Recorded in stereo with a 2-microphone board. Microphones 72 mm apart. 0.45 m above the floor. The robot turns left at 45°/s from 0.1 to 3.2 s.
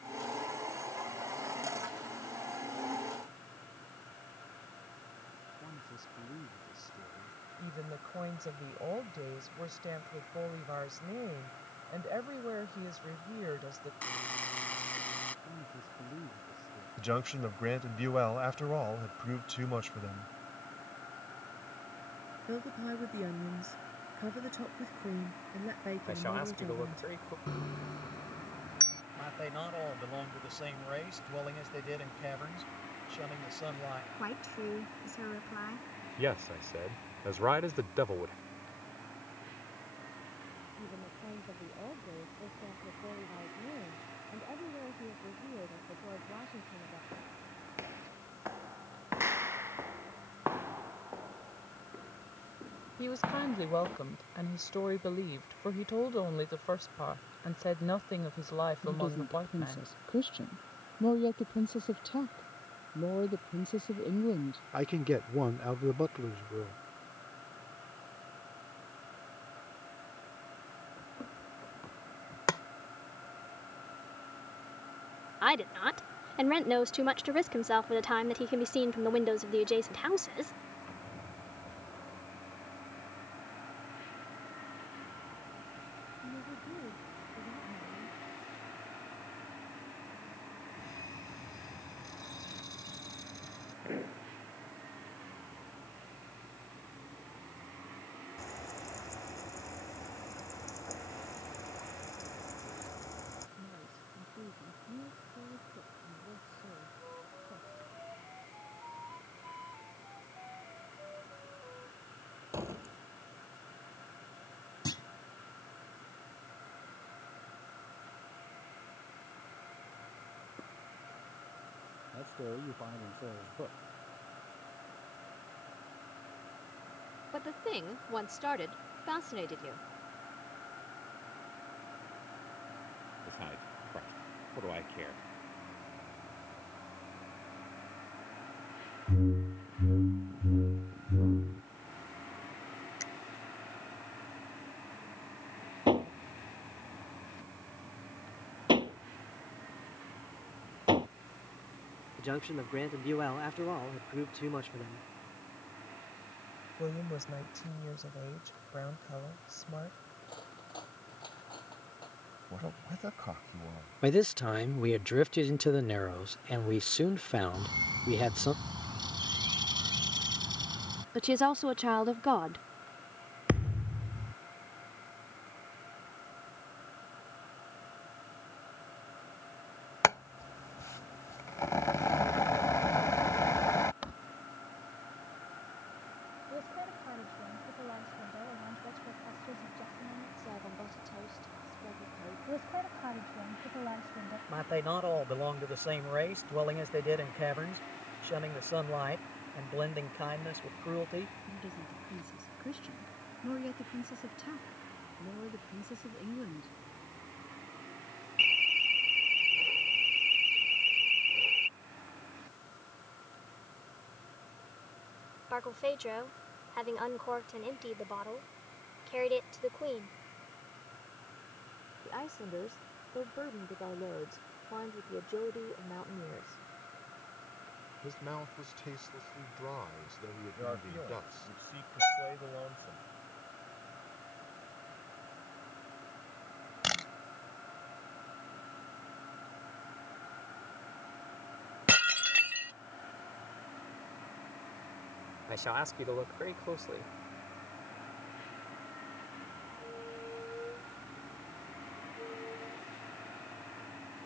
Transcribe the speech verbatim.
One of us believed this story. Even the coins of the old days were stamped with Bolivar's name, and everywhere he is revered as the... One of us believed this story. The junction of Grant and Buell, after all, had proved too much for them. Fill the pie with the onions, cover the top with cream, and let bake in I shall ask you to look very quickly. Might they not all belong to the same race, dwelling as they did in caverns, shunning the sunlight? Quite true, is her reply. Yes, I said, as right as the devil would. Even the coins of the old days were stamped with Bolivar's name, and everywhere he is revered as the George Washington of that. He was kindly welcomed, and his story believed, for he told only the first part, and said nothing of his life and among the white men. Princess Christian, nor yet the Princess of Teck, nor the Princess of England. I can get one out of the butler's room. I did not, and Rent knows too much to risk himself at a time that he can be seen from the windows of the adjacent houses. That story you find in Sayre's book. But the thing, once started, fascinated you. Besides, Christ, what do I care? The junction of Grant and Buell, after all, had proved too much for them. William was nineteen years of age, brown color, smart. What a weathercock you are. By this time, we had drifted into the Narrows, and we soon found we had some... But she is also a child of God. Might they not all belong to the same race, dwelling as they did in caverns, shunning the sunlight, and blending kindness with cruelty? But it isn't the Princess Christian, nor yet the Princess of Teck, nor the Princess of England. Barkilphedro, having uncorked and emptied the bottle, carried it to the Queen. The Icelanders, though burdened with our loads, climbed with the agility of mountaineers. His mouth was tastelessly dry, as though he had been eating dust. Which seek to slay the lonesome. I shall ask you to look very closely.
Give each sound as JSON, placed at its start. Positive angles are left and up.
{"t": 5.6, "sound": "a man speaking", "side_deg": 55}
{"t": 7.6, "sound": "a woman speaking", "side_deg": -60}
{"t": 14.0, "sound": "a buzzer", "side_deg": 20}
{"t": 15.4, "sound": "a man speaking", "side_deg": 55}
{"t": 17.0, "sound": "a man speaking", "side_deg": -5}
{"t": 22.5, "sound": "a woman speaking", "side_deg": -35}
{"t": 26.1, "sound": "a man speaking", "side_deg": 40}
{"t": 27.5, "sound": "a bicycle bell", "side_deg": 75}
{"t": 29.2, "sound": "a man speaking", "side_deg": -5}
{"t": 34.1, "sound": "a woman speaking", "side_deg": 40}
{"t": 36.2, "sound": "a man speaking", "side_deg": -35}
{"t": 40.8, "sound": "a woman speaking", "side_deg": -10}
{"t": 47.1, "sound": "footsteps", "side_deg": -35}
{"t": 53.0, "sound": "a woman speaking", "side_deg": 50}
{"t": 58.8, "sound": "a woman speaking", "side_deg": 85}
{"t": 64.7, "sound": "a man speaking", "side_deg": -15}
{"t": 71.0, "sound": "running footsteps", "side_deg": 35}
{"t": 72.5, "sound": "chopping", "side_deg": 50}
{"t": 75.4, "sound": "a woman speaking", "side_deg": -10}
{"t": 80.9, "sound": "a squeak", "side_deg": 20}
{"t": 86.2, "sound": "a woman speaking", "side_deg": 45}
{"t": 90.8, "sound": "a bird", "side_deg": 55}
{"t": 93.8, "sound": "a pop", "side_deg": -45}
{"t": 98.4, "sound": "frying", "side_deg": 45}
{"t": 103.6, "sound": "a woman speaking", "side_deg": -45}
{"t": 107.0, "sound": "a flute", "side_deg": -15}
{"t": 112.5, "sound": "a door slam", "side_deg": -40}
{"t": 114.8, "sound": "a clunk", "side_deg": 60}
{"t": 120.6, "sound": "dishes clattering", "side_deg": 25}
{"t": 122.1, "sound": "a man speaking", "side_deg": -30}
{"t": 127.3, "sound": "a woman speaking", "side_deg": 0}
{"t": 133.3, "sound": "a man speaking", "side_deg": -25}
{"t": 139.1, "sound": "a whoosh", "side_deg": -35}
{"t": 143.0, "sound": "a finger snap", "side_deg": 50}
{"t": 145.9, "sound": "hammering", "side_deg": -85}
{"t": 152.2, "sound": "a man speaking", "side_deg": 15}
{"t": 156.8, "sound": "a woman speaking", "side_deg": 45}
{"t": 160.2, "sound": "cutlery clinking", "side_deg": 80}
{"t": 162.5, "sound": "a man speaking", "side_deg": -45}
{"t": 164.0, "sound": "a man speaking", "side_deg": 10}
{"t": 167.5, "sound": "a bird", "side_deg": -80}
{"t": 171.2, "sound": "a woman speaking", "side_deg": -20}
{"t": 173.5, "sound": "a thud", "side_deg": -20}
{"t": 180.0, "sound": "boiling", "side_deg": 40}
{"t": 184.0, "sound": "crumpling", "side_deg": -20}
{"t": 186.5, "sound": "a woman speaking", "side_deg": -65}
{"t": 190.4, "sound": "a woman speaking", "side_deg": 0}
{"t": 192.5, "sound": "a woman speaking", "side_deg": -50}
{"t": 194.5, "sound": "a man speaking", "side_deg": -30}
{"t": 201.5, "sound": "a woman speaking", "side_deg": -10}
{"t": 208.4, "sound": "an alarm", "side_deg": 0}
{"t": 215.5, "sound": "a woman speaking", "side_deg": 0}
{"t": 222.1, "sound": "a woman speaking", "side_deg": 35}
{"t": 228.0, "sound": "a man speaking", "side_deg": 10}
{"t": 230.6, "sound": "a man speaking", "side_deg": -25}
{"t": 232.0, "sound": "a violin", "side_deg": 30}
{"t": 236.8, "sound": "a camera shutter", "side_deg": 5}
{"t": 241.9, "sound": "dishes clattering", "side_deg": -25}
{"t": 245.5, "sound": "a man speaking", "side_deg": -45}
{"t": 249.8, "sound": "a squeak", "side_deg": 40}